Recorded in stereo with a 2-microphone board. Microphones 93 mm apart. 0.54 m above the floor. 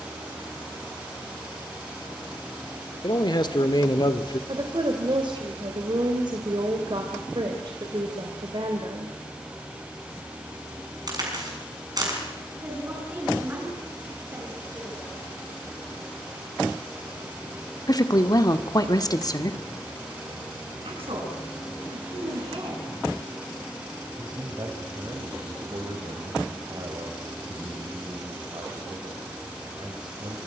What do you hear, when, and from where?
3.0 s a man speaking: 50° left (ahead or behind), 1.5 m
4.5 s a woman speaking: 60° right (ahead or behind), 2.5 m
11.1 s a crack: 45° right (ahead or behind), 5.5 m
12.6 s a woman speaking: 25° right (ahead or behind), 8.5 m
17.9 s a woman speaking: 45° left (ahead or behind), 1.5 m
20.8 s a woman speaking: 75° right (ahead or behind), 6.5 m
24.2 s a man speaking: 50° right (ahead or behind), 3 m